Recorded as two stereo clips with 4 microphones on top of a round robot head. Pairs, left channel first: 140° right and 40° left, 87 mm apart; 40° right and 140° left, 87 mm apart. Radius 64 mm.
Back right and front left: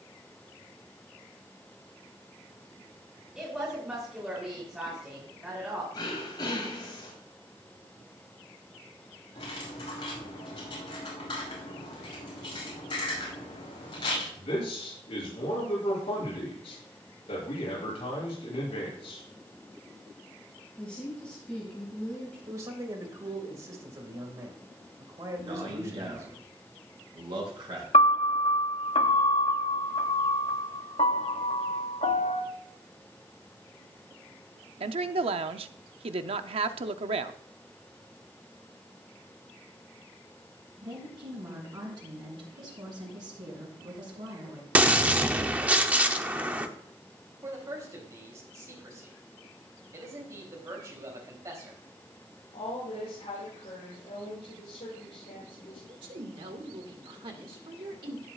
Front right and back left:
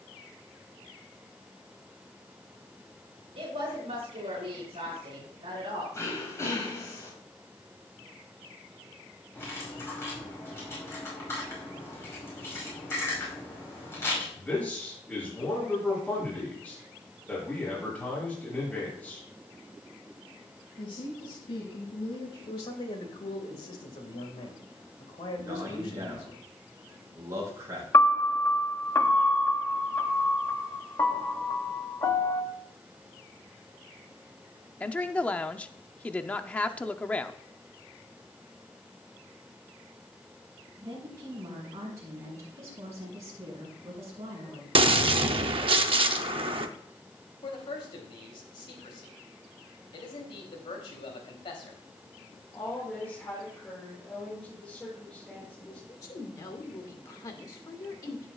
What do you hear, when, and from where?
3.4 s a woman speaking: 120° left, 3.5 m
5.9 s throat clearing: 100° right, 4 m
9.3 s cutlery clinking: 105° right, 5.5 m
14.3 s a man speaking: 115° right, 7 m
20.8 s a woman speaking: 60° right, 2 m
22.5 s a man speaking: 10° right, 2 m
25.4 s a man speaking: 80° left, 6 m
27.9 s a piano: 105° right, 1.0 m
34.8 s a woman speaking: 35° left, 0.7 m
40.8 s a woman speaking: 80° left, 6 m
44.8 s a gunshot: 115° left, 0.8 m
47.4 s a man speaking: 15° right, 3 m
52.5 s a woman speaking: 120° right, 7 m
55.9 s a woman speaking: 10° left, 1.9 m